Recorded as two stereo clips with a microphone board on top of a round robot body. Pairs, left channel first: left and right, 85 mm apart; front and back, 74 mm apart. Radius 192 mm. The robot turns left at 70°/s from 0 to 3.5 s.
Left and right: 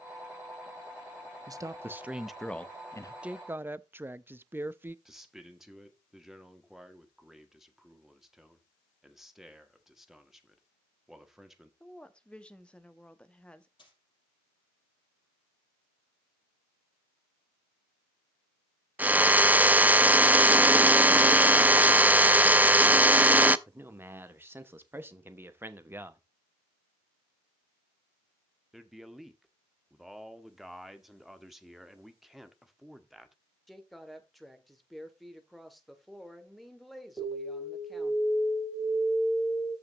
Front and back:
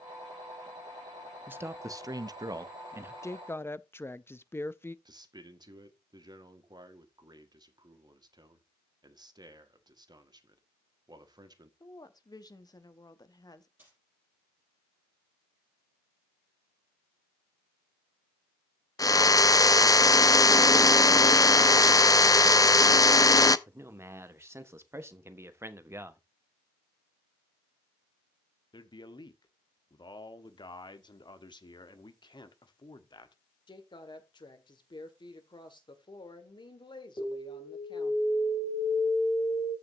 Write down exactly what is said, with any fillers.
He stopped the strange girl, and Jake got up, dragged his bare feet to spit into it, the general inquired with grave disapproval in his tone and a stare of astonishment, while the Frenchman wants visions in a world that has but no mad or senseless person can be a friend of God. There'd be a leak with all the guides and others here, and we can't afford that. Jake got up, dragged his bare feet across the floor, and leaned lazily on the counter.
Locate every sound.
1.5 s a man speaking: 120° right, 0.8 m; by 3.1 s 125° left, 0.8 m
3.2 s a woman speaking: 20° right, 0.8 m; by 5.0 s 40° right, 0.8 m
5.0 s a man speaking: 175° right, 1.9 m
11.8 s a woman speaking: 15° left, 1.4 m
13.8 s a dropped coin: 115° left, 5 m
19.0 s a drill: 25° right, 0.7 m
23.7 s a man speaking: 140° right, 1.4 m
28.7 s a man speaking: straight ahead, 1.4 m
33.7 s a woman speaking: straight ahead, 2 m
37.2 s an alarm: 30° right, 3.5 m